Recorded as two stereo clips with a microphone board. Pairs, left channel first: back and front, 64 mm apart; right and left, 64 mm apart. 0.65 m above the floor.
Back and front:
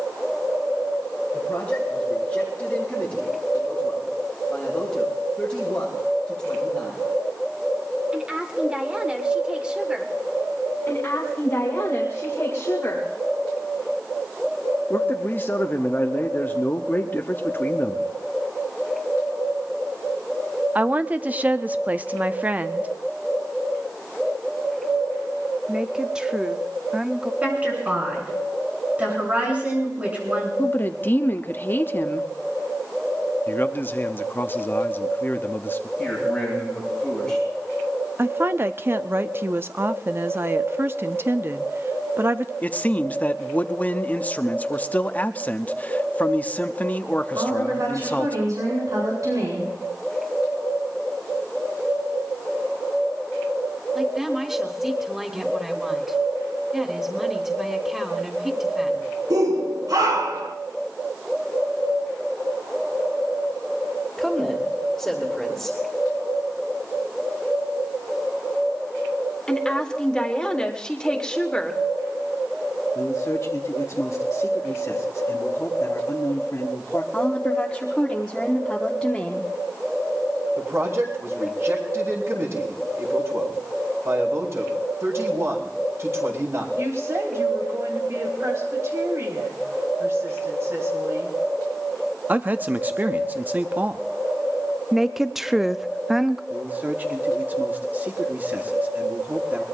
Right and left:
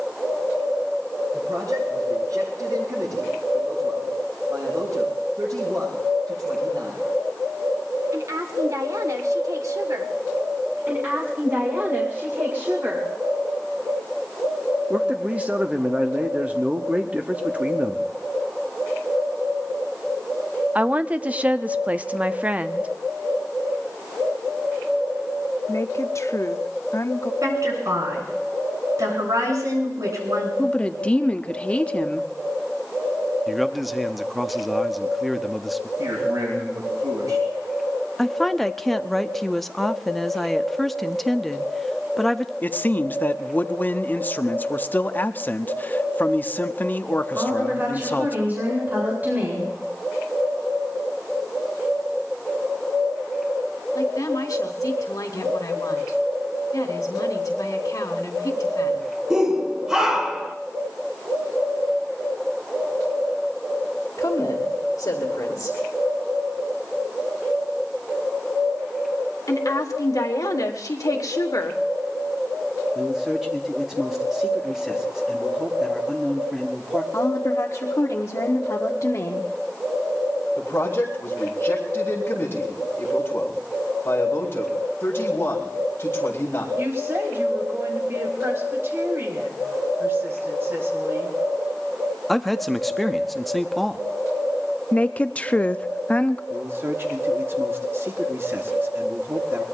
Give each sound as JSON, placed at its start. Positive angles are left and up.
{"t": 1.3, "sound": "a man speaking", "azimuth_deg": 110, "distance_m": 9.0}
{"t": 8.1, "sound": "a woman speaking", "azimuth_deg": 75, "distance_m": 1.8}
{"t": 10.9, "sound": "a woman speaking", "azimuth_deg": 140, "distance_m": 2.5}
{"t": 14.9, "sound": "a man speaking", "azimuth_deg": 145, "distance_m": 0.9}
{"t": 20.8, "sound": "a woman speaking", "azimuth_deg": 45, "distance_m": 0.6}
{"t": 25.7, "sound": "a woman speaking", "azimuth_deg": -75, "distance_m": 0.8}
{"t": 27.4, "sound": "a woman speaking", "azimuth_deg": 70, "distance_m": 8.5}
{"t": 30.6, "sound": "a woman speaking", "azimuth_deg": -150, "distance_m": 0.8}
{"t": 33.5, "sound": "a man speaking", "azimuth_deg": 175, "distance_m": 0.8}
{"t": 36.0, "sound": "a man speaking", "azimuth_deg": 100, "distance_m": 9.5}
{"t": 38.2, "sound": "a woman speaking", "azimuth_deg": -5, "distance_m": 0.6}
{"t": 42.6, "sound": "a man speaking", "azimuth_deg": -130, "distance_m": 0.7}
{"t": 47.4, "sound": "a woman speaking", "azimuth_deg": 30, "distance_m": 7.5}
{"t": 54.0, "sound": "a woman speaking", "azimuth_deg": -80, "distance_m": 3.0}
{"t": 59.3, "sound": "a shout", "azimuth_deg": 10, "distance_m": 1.9}
{"t": 64.2, "sound": "a woman speaking", "azimuth_deg": -85, "distance_m": 2.5}
{"t": 69.5, "sound": "a woman speaking", "azimuth_deg": -100, "distance_m": 1.7}
{"t": 73.0, "sound": "a man speaking", "azimuth_deg": 170, "distance_m": 1.4}
{"t": 77.1, "sound": "a woman speaking", "azimuth_deg": -105, "distance_m": 1.3}
{"t": 80.6, "sound": "a man speaking", "azimuth_deg": -40, "distance_m": 4.0}
{"t": 86.8, "sound": "a woman speaking", "azimuth_deg": 45, "distance_m": 4.0}
{"t": 92.3, "sound": "a man speaking", "azimuth_deg": 0, "distance_m": 0.6}
{"t": 94.9, "sound": "a woman speaking", "azimuth_deg": -75, "distance_m": 0.6}
{"t": 96.5, "sound": "a man speaking", "azimuth_deg": 55, "distance_m": 1.4}